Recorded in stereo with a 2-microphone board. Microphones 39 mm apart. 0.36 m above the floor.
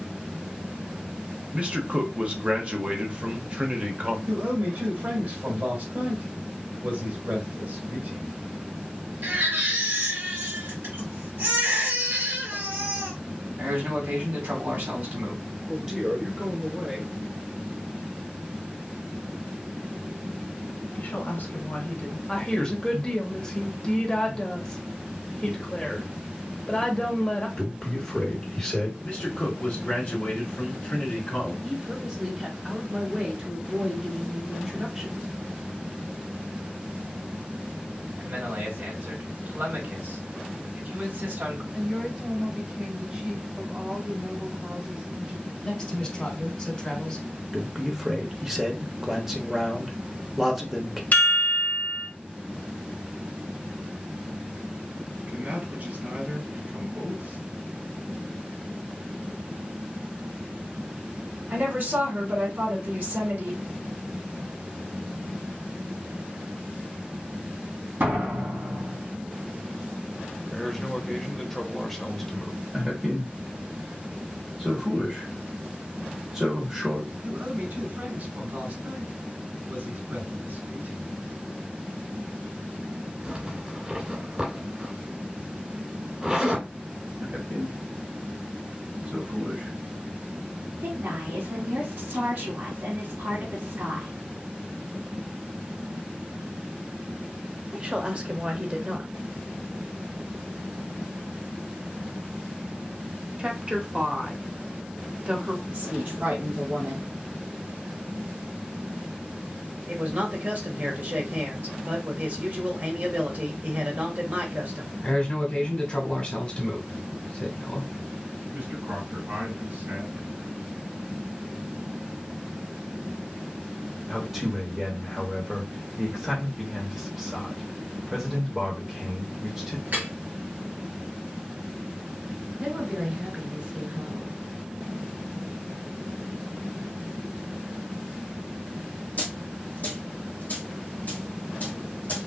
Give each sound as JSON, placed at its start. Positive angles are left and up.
{"t": 1.5, "sound": "a man speaking", "side_deg": -35, "distance_m": 1.0}
{"t": 4.3, "sound": "a man speaking", "side_deg": -45, "distance_m": 2.5}
{"t": 9.2, "sound": "a baby crying", "side_deg": -70, "distance_m": 2.5}
{"t": 13.6, "sound": "a man speaking", "side_deg": -65, "distance_m": 2.5}
{"t": 15.7, "sound": "a man speaking", "side_deg": -20, "distance_m": 0.9}
{"t": 20.9, "sound": "a woman speaking", "side_deg": 55, "distance_m": 1.6}
{"t": 22.3, "sound": "a woman speaking", "side_deg": 15, "distance_m": 1.2}
{"t": 27.6, "sound": "a man speaking", "side_deg": 10, "distance_m": 2.0}
{"t": 29.0, "sound": "a man speaking", "side_deg": 40, "distance_m": 1.9}
{"t": 31.6, "sound": "a woman speaking", "side_deg": -20, "distance_m": 1.3}
{"t": 38.2, "sound": "a man speaking", "side_deg": -60, "distance_m": 2.5}
{"t": 41.7, "sound": "a woman speaking", "side_deg": -30, "distance_m": 1.7}
{"t": 45.6, "sound": "a man speaking", "side_deg": 25, "distance_m": 2.5}
{"t": 47.5, "sound": "a man speaking", "side_deg": -10, "distance_m": 1.0}
{"t": 51.1, "sound": "a chime", "side_deg": 45, "distance_m": 1.8}
{"t": 55.1, "sound": "a man speaking", "side_deg": -45, "distance_m": 2.5}
{"t": 61.5, "sound": "a woman speaking", "side_deg": -60, "distance_m": 2.5}
{"t": 68.0, "sound": "a door slam", "side_deg": -65, "distance_m": 2.5}
{"t": 70.5, "sound": "a man speaking", "side_deg": 5, "distance_m": 1.0}
{"t": 72.7, "sound": "a man speaking", "side_deg": -10, "distance_m": 1.4}
{"t": 77.2, "sound": "a man speaking", "side_deg": -70, "distance_m": 3.5}
{"t": 83.2, "sound": "a zipper", "side_deg": -20, "distance_m": 1.8}
{"t": 87.2, "sound": "a man speaking", "side_deg": -35, "distance_m": 1.5}
{"t": 90.8, "sound": "a woman speaking", "side_deg": -70, "distance_m": 2.5}
{"t": 97.7, "sound": "a woman speaking", "side_deg": -30, "distance_m": 0.9}
{"t": 103.4, "sound": "a woman speaking", "side_deg": -25, "distance_m": 1.0}
{"t": 105.7, "sound": "a woman speaking", "side_deg": -60, "distance_m": 1.7}
{"t": 109.9, "sound": "a man speaking", "side_deg": -45, "distance_m": 1.2}
{"t": 115.0, "sound": "a man speaking", "side_deg": 25, "distance_m": 1.6}
{"t": 118.5, "sound": "a man speaking", "side_deg": -60, "distance_m": 3.5}
{"t": 124.1, "sound": "a man speaking", "side_deg": -5, "distance_m": 1.1}
{"t": 129.9, "sound": "dripping", "side_deg": -50, "distance_m": 3.0}
{"t": 132.6, "sound": "a woman speaking", "side_deg": -35, "distance_m": 2.5}
{"t": 139.2, "sound": "a dropped coin", "side_deg": 45, "distance_m": 1.7}